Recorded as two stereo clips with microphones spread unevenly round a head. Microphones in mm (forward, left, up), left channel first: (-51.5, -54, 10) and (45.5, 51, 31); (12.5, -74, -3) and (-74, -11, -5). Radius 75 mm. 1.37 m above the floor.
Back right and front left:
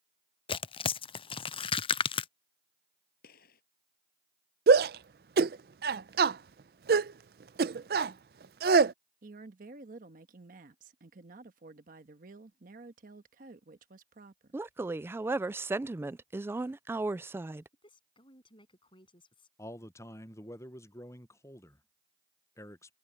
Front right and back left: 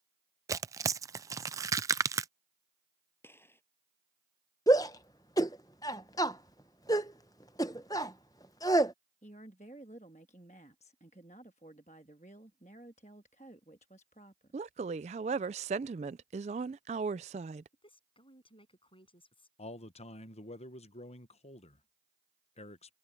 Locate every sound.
0.5 s tearing paper: 165° right
3.2 s a gunshot: 105° right
4.7 s a shout: 30° left
9.2 s a woman speaking: 15° left
14.5 s a woman speaking: 125° left
17.7 s a woman speaking: 75° right
19.6 s a man speaking: 60° right